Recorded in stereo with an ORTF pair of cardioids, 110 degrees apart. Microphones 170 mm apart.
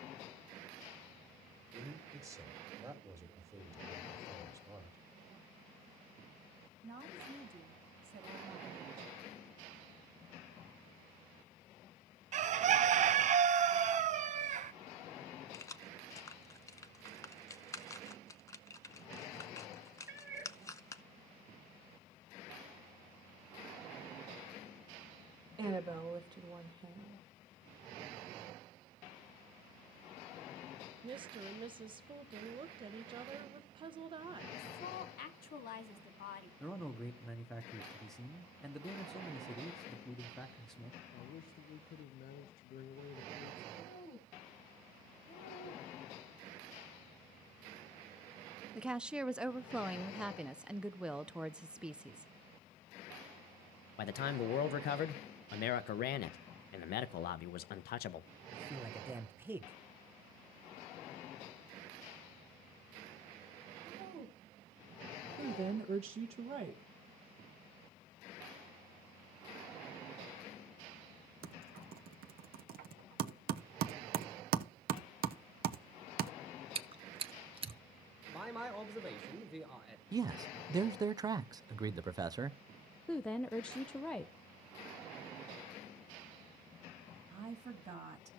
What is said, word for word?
It's said that wasn't a thing to do with the father's heart. Not as you do, said Old Mother Nature. Annabelle lifted one hand. Mister and Missus Fulton looked at each other with puzzled eyes. The soul actualizes the body. There are no great manufacturers to be seen, and the build of so many cities, including factory smoke. I wish that we could have managed to bring away the birds. The cashier was overflowing with happiness and goodwill towards his species. By the time the world recovered, America ran it, and the medical lobby was untouchable. I feel like a damn pig. Who then urged you to write? By my observation, we are at... Yes, there's their tracks, agreed the professor. Who then urged you to write? I forgot.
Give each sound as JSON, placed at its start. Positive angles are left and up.
{"t": 1.7, "sound": "a man speaking", "azimuth_deg": -15, "distance_m": 1.9}
{"t": 6.8, "sound": "a woman speaking", "azimuth_deg": -55, "distance_m": 1.7}
{"t": 12.3, "sound": "a bird", "azimuth_deg": -45, "distance_m": 0.6}
{"t": 15.5, "sound": "keys jangling", "azimuth_deg": 20, "distance_m": 0.7}
{"t": 20.1, "sound": "a cat meowing", "azimuth_deg": -15, "distance_m": 1.8}
{"t": 25.6, "sound": "a woman speaking", "azimuth_deg": -25, "distance_m": 1.4}
{"t": 31.0, "sound": "a woman speaking", "azimuth_deg": -30, "distance_m": 1.0}
{"t": 34.5, "sound": "a woman speaking", "azimuth_deg": 65, "distance_m": 1.7}
{"t": 36.6, "sound": "a man speaking", "azimuth_deg": 5, "distance_m": 1.1}
{"t": 41.1, "sound": "a man speaking", "azimuth_deg": 60, "distance_m": 0.9}
{"t": 43.8, "sound": "a woman speaking", "azimuth_deg": 60, "distance_m": 1.5}
{"t": 48.8, "sound": "a woman speaking", "azimuth_deg": -5, "distance_m": 0.5}
{"t": 54.0, "sound": "a man speaking", "azimuth_deg": 65, "distance_m": 0.8}
{"t": 58.5, "sound": "a man speaking", "azimuth_deg": -10, "distance_m": 0.7}
{"t": 63.8, "sound": "a woman speaking", "azimuth_deg": -65, "distance_m": 1.8}
{"t": 65.4, "sound": "a woman speaking", "azimuth_deg": -40, "distance_m": 1.2}
{"t": 71.4, "sound": "typing on a keyboard", "azimuth_deg": -60, "distance_m": 0.8}
{"t": 76.8, "sound": "chewing", "azimuth_deg": -30, "distance_m": 0.8}
{"t": 78.3, "sound": "a man speaking", "azimuth_deg": 0, "distance_m": 1.5}
{"t": 80.1, "sound": "a man speaking", "azimuth_deg": -20, "distance_m": 0.5}
{"t": 83.1, "sound": "a woman speaking", "azimuth_deg": 5, "distance_m": 0.5}
{"t": 87.3, "sound": "a woman speaking", "azimuth_deg": -35, "distance_m": 1.9}